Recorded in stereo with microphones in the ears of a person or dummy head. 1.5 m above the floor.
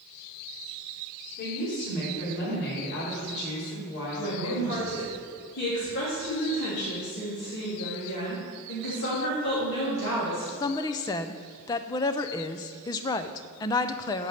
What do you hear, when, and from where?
1.4 s a woman speaking: 55° left (ahead or behind), 3.5 m
4.2 s a woman speaking: 65° left (ahead or behind), 3 m
10.6 s a woman speaking: 20° left (ahead or behind), 0.5 m